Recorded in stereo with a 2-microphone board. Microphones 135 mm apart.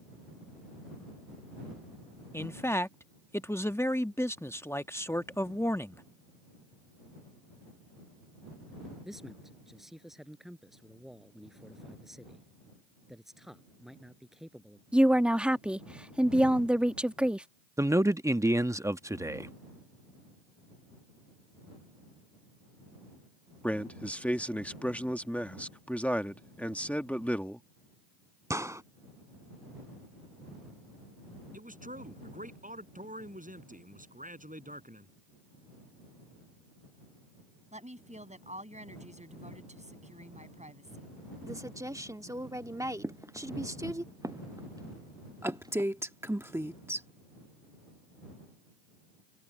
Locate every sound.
2.3 s a man speaking: 20° left (ahead or behind)
9.0 s a man speaking: centre (ahead or behind)
14.9 s a woman speaking: 10° right (ahead or behind)
17.8 s a man speaking: 20° right (ahead or behind)
23.6 s a man speaking: 10° left (ahead or behind)
28.5 s a gunshot: 20° right (ahead or behind)
31.5 s a man speaking: 85° right
37.7 s a woman speaking: 60° right (ahead or behind)
41.4 s a woman speaking: 25° right (ahead or behind)
43.0 s footsteps: 20° right (ahead or behind); by 45.9 s 30° right (ahead or behind)
45.4 s a woman speaking: 20° right (ahead or behind)